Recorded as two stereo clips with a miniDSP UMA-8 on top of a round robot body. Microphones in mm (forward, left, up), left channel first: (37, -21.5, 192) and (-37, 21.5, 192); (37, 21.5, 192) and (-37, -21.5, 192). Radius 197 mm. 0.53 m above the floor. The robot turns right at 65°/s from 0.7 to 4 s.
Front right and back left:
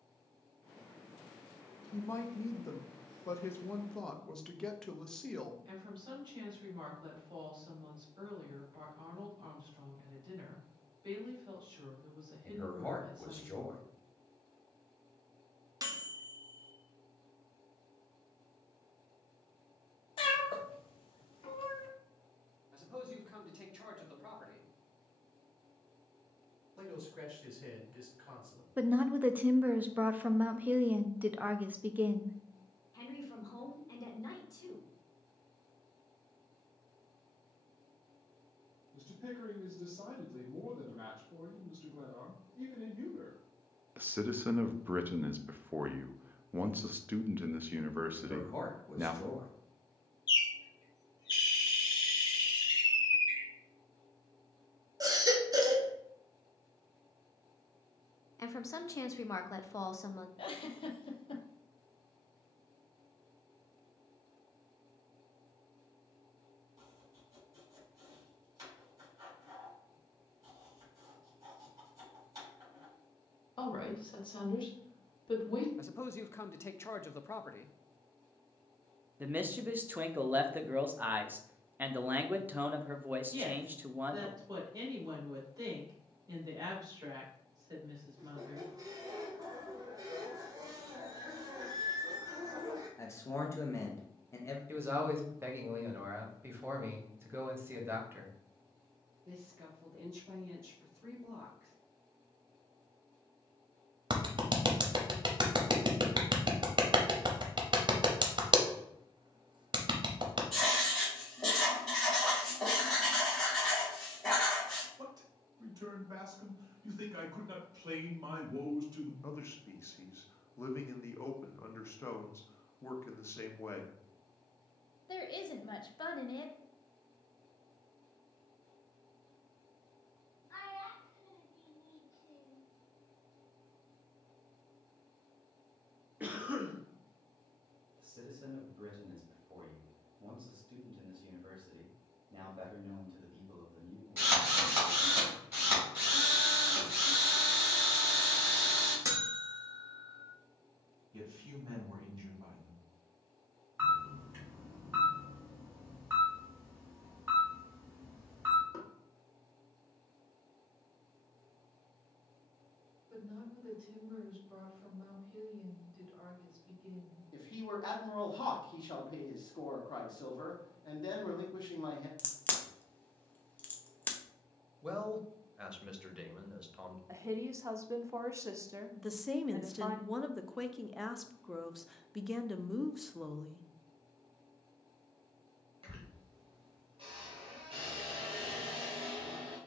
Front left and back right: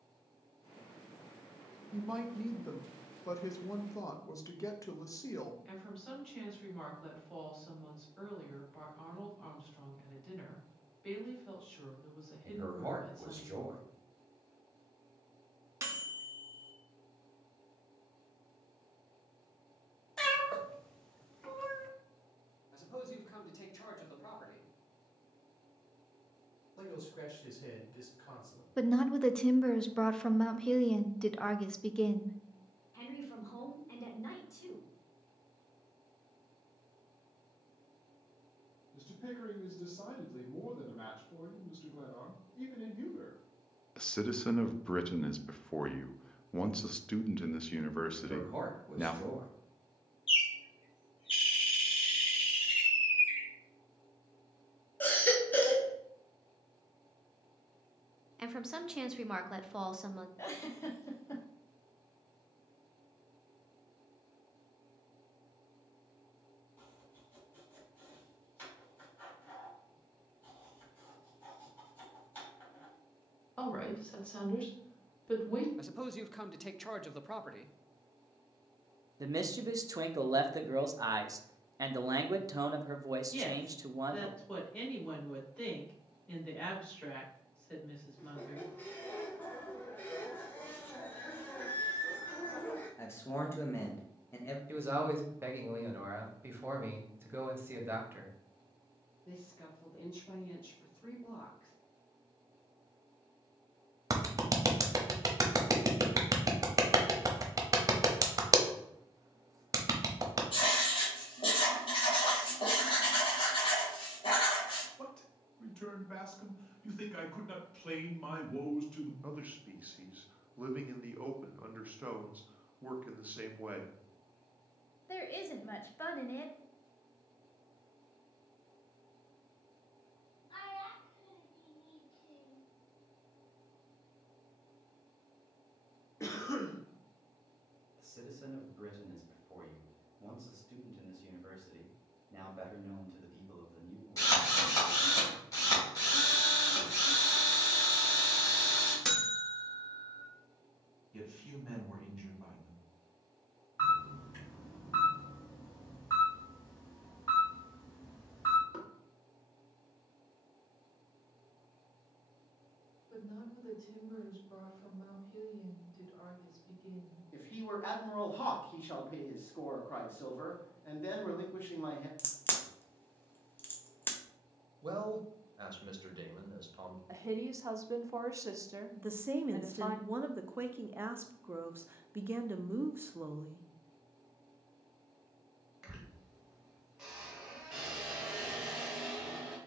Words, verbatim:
He might need them, but his one thought was to get to Lucille. And from some chance remark let fall some months earlier by Arnold Armstrong at a dinner, Bailey felt sure there was a hidden In her room heart at was Sunnybrook. Joy. I suppose you've come to take charge of the property. Leo scratched his head disconsolately. But not with the timbers brought from Mount Pelion did Argus begin. Henry from home, and at night, too. Mister Pickering is decidedly more than a match for you, Mister Glenarm, even in humor. A citizen of Britain is before you, once a student in this university. In her heart was now joy. And from some chance remark let fall some months. All right, said Sanders, but wait. I suppose you've come to take charge of the property. The mischievous twinkle left the girl's eyes, and the languid tone of her voice yes, changed to one. That's what anyone would think in the abstract, said Missus Munger. I've sworn to amend, and every he was always begging Leonora, before me, to go and see a doctor. They scuffled inch by inch for three blocks. What? returned Bascom. You think I could not plain my woes to the other species, living in the open under stones, work in the same way? There isn't much fun in it. Our activity need to. A citizen of Britain is before you, once a student in this university, now better known to the people of the New World. Yet few men were injured by them. But not with the timbers brought from Mount Pelion did Argus begin. If he were Admiral Hawke, he shall pay his score, cried Silver, and then relinquishing my head. Well, asked Mister Damon as Tom. A hideous husband for her sister. At the same instant, one of the quaking asp groves began to move slowly.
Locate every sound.
1.9 s a woman speaking: 85° right, 0.9 m; by 5.5 s 50° left, 0.9 m
5.7 s a woman speaking: 115° left, 2 m
12.4 s a man speaking: 95° right, 1.5 m
15.8 s a microwave: 165° left, 1.1 m
20.2 s a cat meowing: 50° right, 0.6 m
22.7 s a man speaking: 75° left, 1.8 m
26.8 s a man speaking: 75° left, 2.5 m
28.8 s a woman speaking: 105° left, 0.6 m
32.9 s a woman speaking: 5° right, 1.6 m
38.9 s a man speaking: 90° left, 2.0 m
44.0 s a man speaking: 100° left, 0.6 m
48.1 s a man speaking: 80° right, 1.7 m
50.3 s a bird: 10° left, 0.9 m
55.0 s a baby crying: 100° left, 0.7 m
58.4 s a woman speaking: 70° right, 0.7 m
60.4 s a giggle: 25° right, 0.8 m
66.8 s chopping: 100° left, 2.5 m
73.6 s a woman speaking: 45° right, 1.6 m
75.8 s a man speaking: 55° right, 0.6 m
79.2 s a man speaking: 150° right, 0.7 m
83.3 s a woman speaking: 110° left, 2.0 m
88.2 s a squeak: 100° left, 0.7 m
93.0 s a man speaking: 5° right, 0.9 m
94.7 s a man speaking: straight behind, 1.3 m
99.2 s a woman speaking: 90° left, 2 m
104.1 s a clap: 165° left, 0.9 m
110.5 s writing: 55° left, 1.1 m
115.0 s a man speaking: 110° left, 1.8 m
119.2 s a man speaking: 85° right, 1.0 m
125.1 s a woman speaking: 25° right, 0.8 m
130.5 s a child speaking: 25° left, 1.0 m
136.2 s a cough: 80° left, 1.3 m
138.0 s a man speaking: 135° left, 1.3 m
144.2 s a drill: 85° left, 2.5 m
149.1 s a buzzer: 110° left, 1.5 m
151.1 s a man speaking: 115° left, 2.5 m
153.8 s a camera shutter: 85° left, 2.5 m
158.7 s knocking: 70° right, 1.2 m
163.1 s a woman speaking: 75° left, 2 m
167.3 s a man speaking: 30° right, 1.5 m
172.2 s a crack: 10° left, 1.0 m
174.8 s a man speaking: 130° right, 0.9 m
177.1 s a woman speaking: 175° right, 0.7 m
179.0 s a woman speaking: 125° right, 0.7 m
185.8 s a squeak: 130° left, 1.1 m